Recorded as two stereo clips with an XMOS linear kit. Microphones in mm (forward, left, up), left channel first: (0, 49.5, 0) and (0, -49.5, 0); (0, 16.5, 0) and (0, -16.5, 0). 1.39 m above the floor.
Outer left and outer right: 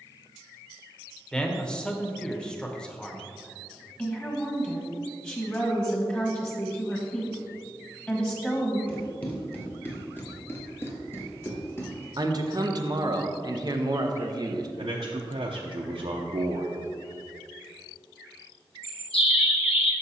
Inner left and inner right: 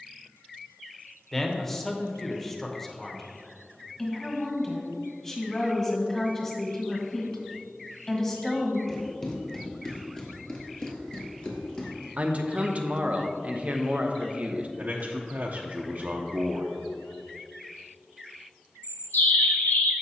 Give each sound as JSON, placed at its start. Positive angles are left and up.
{"t": 1.3, "sound": "a man speaking", "side_deg": 10, "distance_m": 0.9}
{"t": 4.0, "sound": "a woman speaking", "side_deg": 20, "distance_m": 1.5}
{"t": 8.9, "sound": "running footsteps", "side_deg": 15, "distance_m": 1.8}
{"t": 12.2, "sound": "a man speaking", "side_deg": -40, "distance_m": 0.7}
{"t": 14.8, "sound": "a man speaking", "side_deg": -70, "distance_m": 0.6}
{"t": 18.8, "sound": "a bird", "side_deg": 70, "distance_m": 0.9}